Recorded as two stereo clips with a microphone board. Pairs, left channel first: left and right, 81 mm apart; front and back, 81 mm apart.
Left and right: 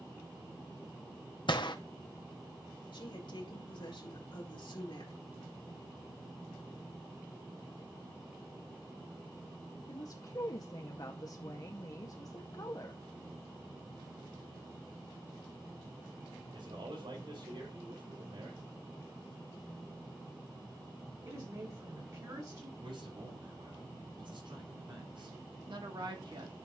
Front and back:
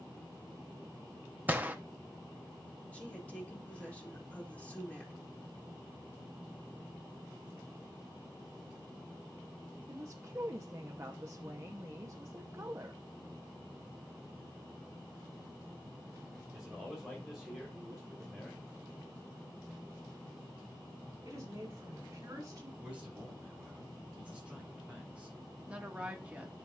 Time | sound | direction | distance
1.5 | a gunshot | 110° left | 0.8 m
2.9 | a woman speaking | 75° left | 2.0 m
9.9 | a woman speaking | 125° left | 0.7 m
16.5 | a man speaking | 95° right | 3.5 m
21.2 | a woman speaking | 130° right | 5 m
22.8 | a man speaking | 105° right | 5.5 m
25.7 | a woman speaking | 105° right | 1.5 m